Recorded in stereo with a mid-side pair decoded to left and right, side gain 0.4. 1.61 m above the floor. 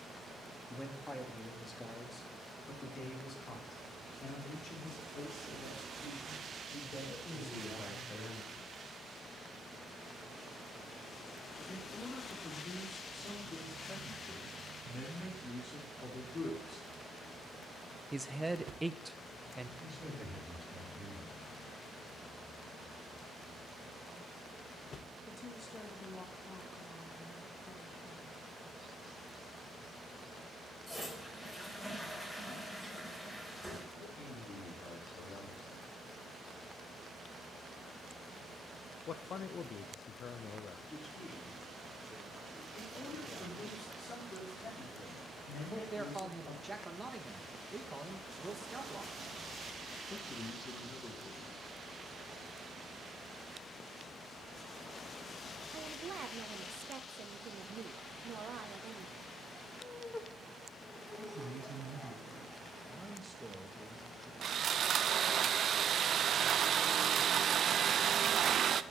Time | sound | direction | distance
0.7 | a man speaking | 15° left | 3 m
7.1 | a man speaking | 45° left | 5.5 m
11.7 | a man speaking | 50° left | 3 m
18.1 | a man speaking | 10° right | 0.9 m
19.8 | a man speaking | 5° right | 3.5 m
25.3 | a woman speaking | 40° left | 2.5 m
30.9 | a toilet flushing | 15° left | 3.5 m
34.0 | a man speaking | 60° left | 6.5 m
39.1 | a man speaking | 60° left | 0.7 m
40.9 | a man speaking | 30° left | 4 m
42.7 | a man speaking | 55° left | 4.5 m
45.6 | a man speaking | 15° right | 2.5 m
50.1 | a man speaking | 40° left | 2.5 m
55.7 | a woman speaking | 55° right | 1.3 m
59.8 | laughter | 20° left | 1.3 m
61.2 | a man speaking | 60° left | 7.5 m
62.9 | a man speaking | 5° right | 2 m
64.4 | sawing | 60° right | 0.6 m